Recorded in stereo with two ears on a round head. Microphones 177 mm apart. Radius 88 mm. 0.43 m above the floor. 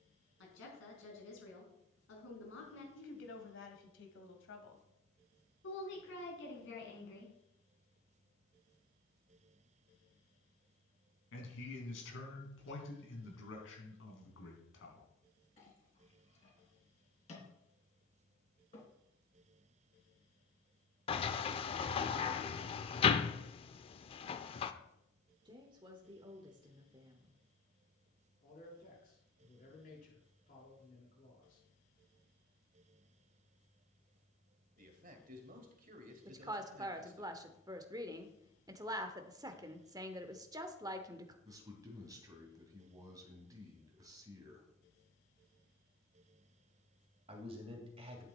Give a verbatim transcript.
like Jephthah, judge of Israel, of whom the mock men... You could get over that if you take a little trouble. Fool, he cried, getting very angry. And he, in his turn, pointed in the direction of the great tower. James was the oldest in the family. All their effects, of whatever nature, follow a mimic laws. The effect is most curious, which caused Clara to blush at the first reading, and to laugh at the second, saying that it was just like him to... This would demonstrate that he was indeed a seer. I was in an agony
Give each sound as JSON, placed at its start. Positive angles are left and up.
{"t": 0.4, "sound": "a woman speaking", "side_deg": 70, "distance_m": 4.5}
{"t": 3.0, "sound": "a woman speaking", "side_deg": 65, "distance_m": 2.0}
{"t": 5.6, "sound": "a woman speaking", "side_deg": 65, "distance_m": 5.0}
{"t": 11.3, "sound": "a man speaking", "side_deg": 70, "distance_m": 4.0}
{"t": 15.6, "sound": "a clink", "side_deg": 35, "distance_m": 3.0}
{"t": 21.1, "sound": "a sliding door", "side_deg": 30, "distance_m": 0.6}
{"t": 25.4, "sound": "a woman speaking", "side_deg": -25, "distance_m": 1.1}
{"t": 28.4, "sound": "a man speaking", "side_deg": 45, "distance_m": 6.0}
{"t": 34.8, "sound": "a man speaking", "side_deg": -45, "distance_m": 1.8}
{"t": 36.2, "sound": "a woman speaking", "side_deg": -20, "distance_m": 0.9}
{"t": 41.5, "sound": "a man speaking", "side_deg": -20, "distance_m": 2.5}
{"t": 47.3, "sound": "a man speaking", "side_deg": -30, "distance_m": 2.5}